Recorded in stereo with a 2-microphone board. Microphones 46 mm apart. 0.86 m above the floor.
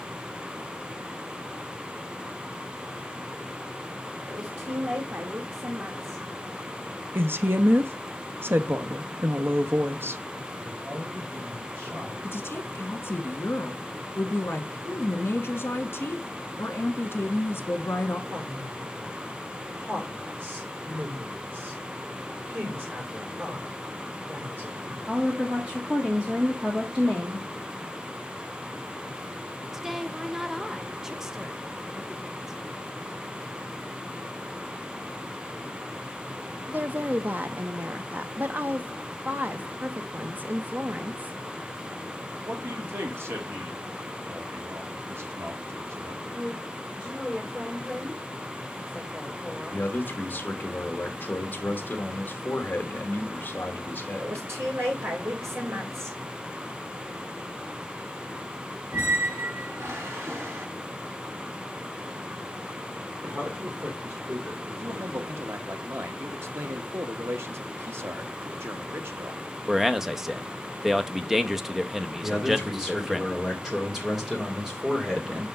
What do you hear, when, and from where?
4.3 s a woman speaking: 50° right (ahead or behind), 1.0 m
7.2 s a woman speaking: 50° right (ahead or behind), 0.8 m
10.6 s a man speaking: 50° right (ahead or behind), 4.5 m
12.2 s a woman speaking: 55° left (ahead or behind), 1.4 m
18.3 s a woman speaking: 40° right (ahead or behind), 4.5 m
25.1 s a woman speaking: 20° right (ahead or behind), 1.5 m
29.7 s a woman speaking: 10° right (ahead or behind), 0.9 m
36.7 s a woman speaking: 40° right (ahead or behind), 0.6 m
42.5 s a man speaking: 60° right (ahead or behind), 1.7 m
46.3 s a woman speaking: 20° right (ahead or behind), 4 m
49.7 s a man speaking: 40° left (ahead or behind), 1.6 m
54.2 s a woman speaking: 65° right (ahead or behind), 4.5 m
58.9 s a squeak: 75° right (ahead or behind), 1.8 m
63.2 s a man speaking: 40° right (ahead or behind), 2.5 m
64.8 s a man speaking: 55° right (ahead or behind), 1.1 m
69.7 s a man speaking: 5° right (ahead or behind), 0.6 m
72.2 s a man speaking: 5° right (ahead or behind), 2 m